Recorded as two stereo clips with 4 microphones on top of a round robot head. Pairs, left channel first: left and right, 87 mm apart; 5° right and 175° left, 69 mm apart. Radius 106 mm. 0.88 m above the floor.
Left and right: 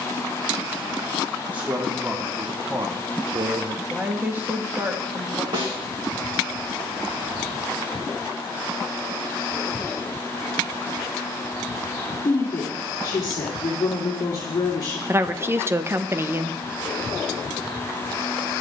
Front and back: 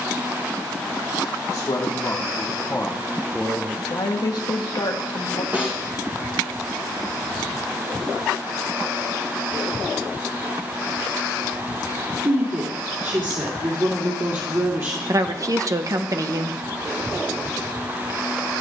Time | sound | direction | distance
1.5 | a man speaking | 25° right | 1.7 m
3.9 | a woman speaking | 25° right | 1.4 m
5.5 | a snare drum | 115° right | 3.5 m
12.2 | a woman speaking | 130° left | 2 m
15.1 | a woman speaking | 150° right | 0.7 m